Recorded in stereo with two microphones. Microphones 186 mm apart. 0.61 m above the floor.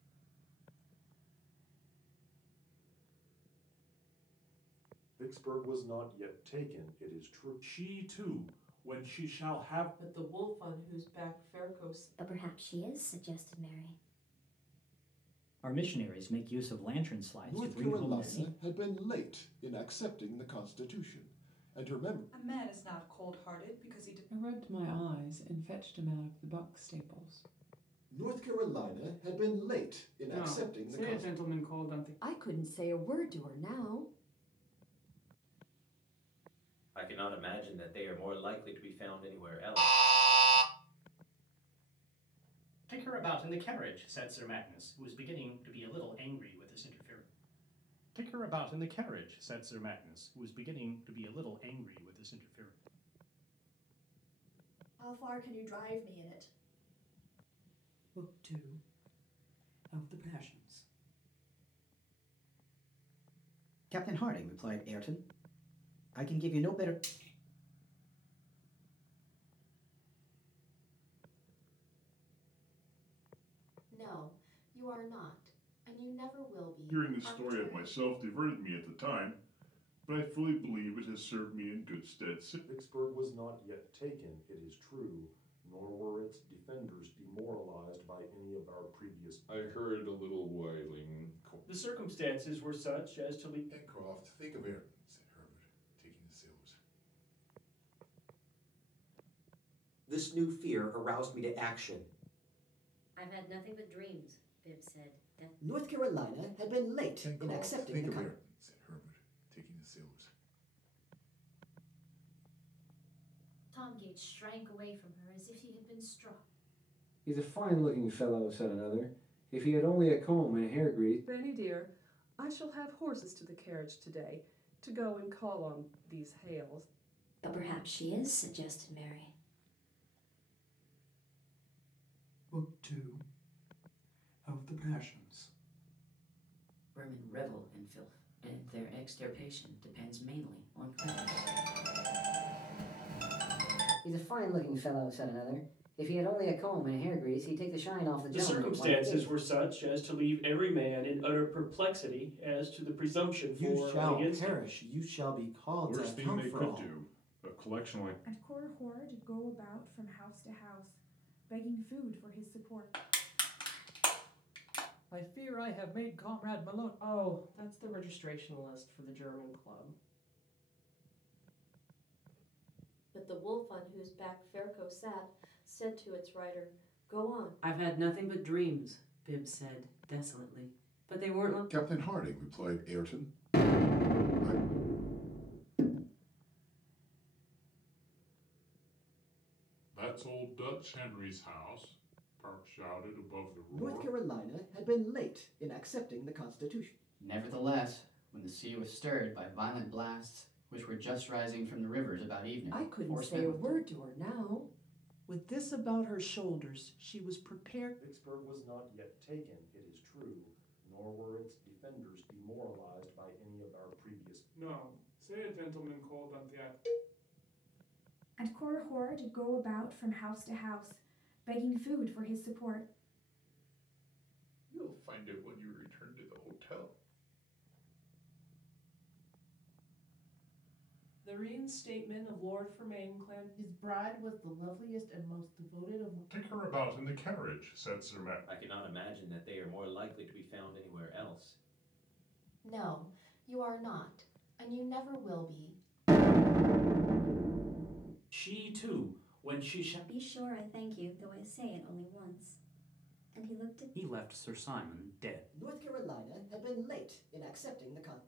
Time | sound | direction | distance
5.2 | a man speaking | 15° right (ahead or behind) | 1.2 m
7.6 | a man speaking | 20° right (ahead or behind) | 1.1 m
10.0 | a woman speaking | 15° right (ahead or behind) | 1.6 m
12.2 | a woman speaking | 10° left (ahead or behind) | 0.9 m
15.6 | a man speaking | 5° left (ahead or behind) | 0.6 m
17.4 | a man speaking | 35° left (ahead or behind) | 0.6 m
22.3 | a woman speaking | 25° left (ahead or behind) | 1.3 m
24.3 | a woman speaking | 45° right (ahead or behind) | 0.7 m
28.1 | a man speaking | 50° right (ahead or behind) | 0.9 m
30.3 | a woman speaking | 30° left (ahead or behind) | 1.4 m
32.2 | a woman speaking | 25° left (ahead or behind) | 0.7 m
37.0 | a man speaking | 10° left (ahead or behind) | 1.3 m
39.8 | a buzzer | 30° right (ahead or behind) | 1.3 m
42.9 | a man speaking | 10° left (ahead or behind) | 1.5 m
48.1 | a man speaking | 20° right (ahead or behind) | 0.6 m
55.0 | a woman speaking | 15° left (ahead or behind) | 1.5 m
58.1 | a man speaking | 40° right (ahead or behind) | 0.8 m
63.9 | a man speaking | 5° left (ahead or behind) | 0.6 m
67.0 | frying | 45° right (ahead or behind) | 1.1 m
73.9 | a woman speaking | 15° left (ahead or behind) | 1.5 m
76.9 | a man speaking | 25° right (ahead or behind) | 0.7 m
82.7 | a man speaking | 25° right (ahead or behind) | 1.3 m
89.5 | a man speaking | 30° left (ahead or behind) | 1.0 m
91.7 | a man speaking | 35° left (ahead or behind) | 1.4 m
93.7 | a man speaking | 30° right (ahead or behind) | 1.4 m
100.1 | a man speaking | 30° right (ahead or behind) | 1.1 m
103.2 | a woman speaking | 60° right (ahead or behind) | 1.0 m
105.6 | a man speaking | 40° right (ahead or behind) | 0.8 m
107.2 | a man speaking | 15° right (ahead or behind) | 0.5 m
113.7 | a woman speaking | 25° left (ahead or behind) | 1.5 m
117.3 | a man speaking | centre (ahead or behind) | 0.8 m
121.3 | a woman speaking | 15° right (ahead or behind) | 0.6 m
127.4 | a woman speaking | 40° left (ahead or behind) | 1.0 m
132.5 | a man speaking | 5° left (ahead or behind) | 1.4 m
136.9 | a man speaking | 10° right (ahead or behind) | 1.3 m
141.0 | a ringtone | 50° right (ahead or behind) | 1.3 m
144.0 | a man speaking | 20° left (ahead or behind) | 1.2 m
148.3 | a man speaking | 35° right (ahead or behind) | 1.5 m
153.6 | a man speaking | 30° right (ahead or behind) | 0.9 m
155.9 | a man speaking | 5° left (ahead or behind) | 0.6 m
158.2 | a woman speaking | 15° left (ahead or behind) | 0.7 m
162.9 | crushing | 25° left (ahead or behind) | 0.7 m
165.1 | a man speaking | 20° left (ahead or behind) | 0.5 m
167.0 | a woman speaking | 35° left (ahead or behind) | 1.6 m
173.1 | a woman speaking | 30° left (ahead or behind) | 1.1 m
177.6 | a woman speaking | 40° right (ahead or behind) | 1.2 m
181.7 | a man speaking | 5° left (ahead or behind) | 0.8 m
183.5 | an explosion | 60° left (ahead or behind) | 0.6 m
185.8 | a thud | 40° right (ahead or behind) | 0.6 m
189.9 | a man speaking | 30° left (ahead or behind) | 1.3 m
193.7 | a man speaking | 5° right (ahead or behind) | 0.6 m
197.2 | a man speaking | 25° right (ahead or behind) | 1.6 m
202.7 | a woman speaking | 5° right (ahead or behind) | 1.4 m
205.3 | a woman speaking | 5° left (ahead or behind) | 0.6 m
208.0 | a man speaking | 55° right (ahead or behind) | 1.1 m
214.5 | a woman speaking | 40° right (ahead or behind) | 1.1 m
216.8 | a cowbell | 40° left (ahead or behind) | 0.6 m
218.4 | a woman speaking | 5° right (ahead or behind) | 1.4 m
224.7 | a man speaking | 25° right (ahead or behind) | 1.2 m
231.2 | a woman speaking | 35° left (ahead or behind) | 1.3 m
233.6 | a woman speaking | 50° right (ahead or behind) | 1.4 m
236.3 | a man speaking | 25° left (ahead or behind) | 1.3 m
238.5 | a man speaking | 25° right (ahead or behind) | 1.0 m
242.6 | a woman speaking | 20° left (ahead or behind) | 1.5 m
246.1 | an explosion | 20° right (ahead or behind) | 0.6 m
248.3 | a man speaking | 30° right (ahead or behind) | 1.4 m
250.1 | a woman speaking | 40° right (ahead or behind) | 1.2 m
253.9 | a man speaking | 15° right (ahead or behind) | 0.6 m
255.5 | a man speaking | 25° right (ahead or behind) | 1.4 m